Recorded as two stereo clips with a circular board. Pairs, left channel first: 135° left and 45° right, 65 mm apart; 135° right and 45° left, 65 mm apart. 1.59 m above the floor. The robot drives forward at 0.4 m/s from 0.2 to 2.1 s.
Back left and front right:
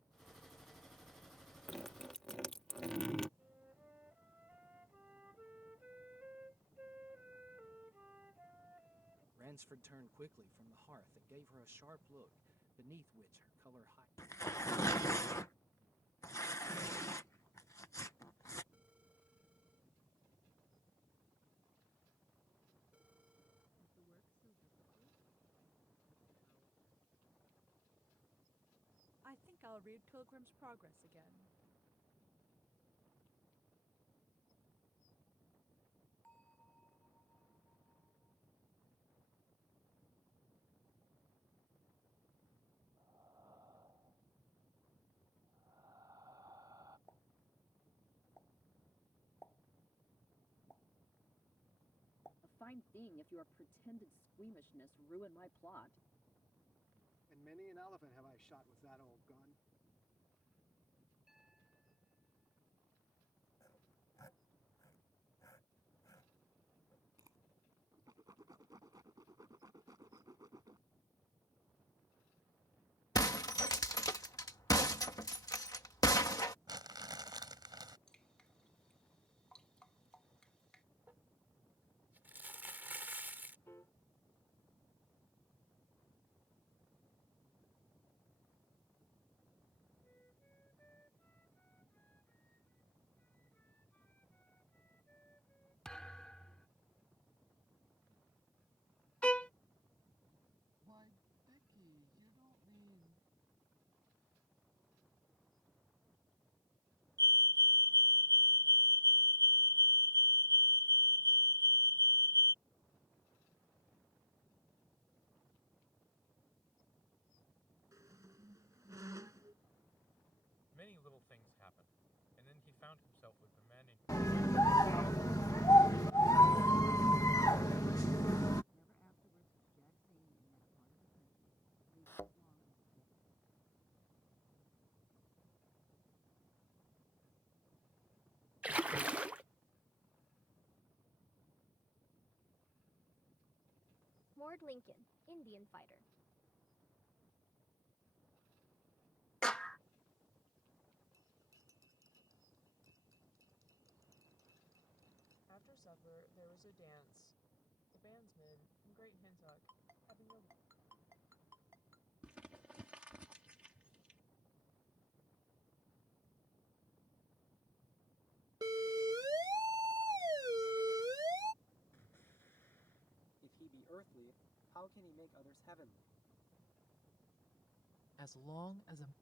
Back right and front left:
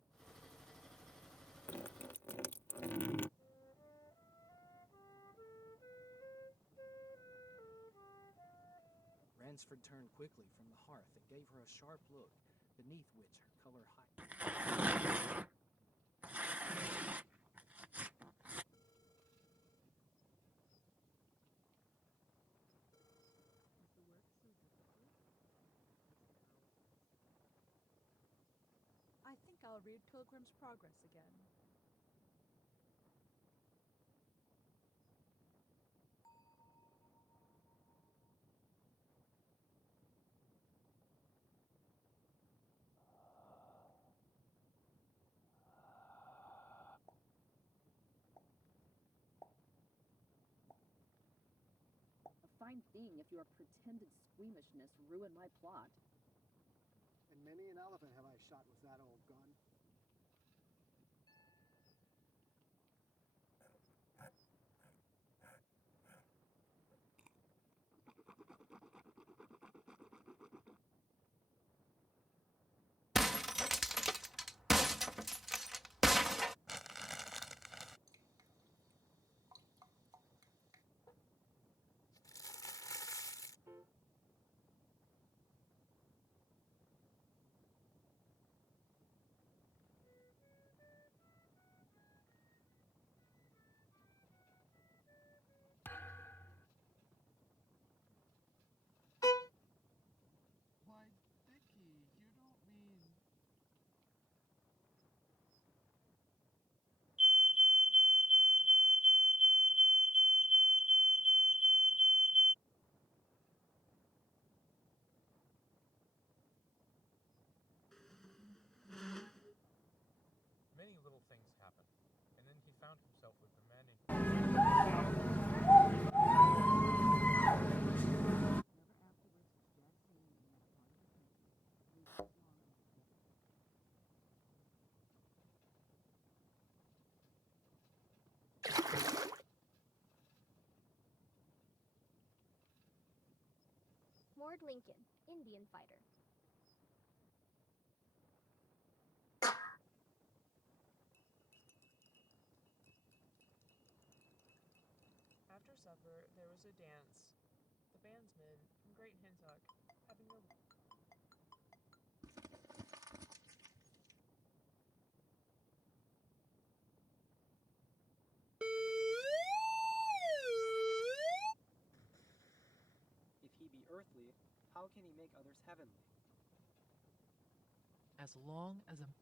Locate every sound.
1.7 s dripping: 140° right; by 3.3 s 150° right
3.4 s a flute: 115° right
9.4 s a man speaking: 95° right
14.2 s tearing paper: 105° left
18.7 s a phone ringing: 115° right
23.8 s a woman speaking: 155° right
29.2 s a woman speaking: 100° right
36.2 s a bell: 155° right
43.0 s breathing: 75° right
47.1 s a pop: 170° right
52.4 s a woman speaking: 80° left
57.3 s a man speaking: 55° left
61.3 s a piano: 130° right
63.6 s sawing: 170° left
67.2 s a whoosh: 30° right
73.2 s breaking glass: 130° left
76.7 s crumpling: 40° right
78.1 s dripping: 60° left
81.1 s crumpling: 110° right
83.7 s a piano: 90° left
90.0 s a flute: 160° right
95.8 s a thud: 155° right
99.2 s a violin: 155° right
100.8 s a woman speaking: 45° right
107.2 s a fire alarm: 30° right
117.9 s a squeak: 50° right
120.7 s a man speaking: 160° right
124.1 s a scream: 165° left
128.7 s a woman speaking: 155° right
132.1 s a thud: straight behind
138.6 s a splash: 25° left
144.4 s a woman speaking: 175° right
149.4 s a clap: 150° right
151.1 s cutlery clinking: 80° right
155.5 s a woman speaking: 130° left
159.5 s a ringtone: 95° right
162.2 s crumpling: 25° left
168.6 s a siren: 30° right; by 171.5 s 55° right
171.9 s an explosion: 170° right
173.4 s a man speaking: 150° left
178.2 s a woman speaking: 120° left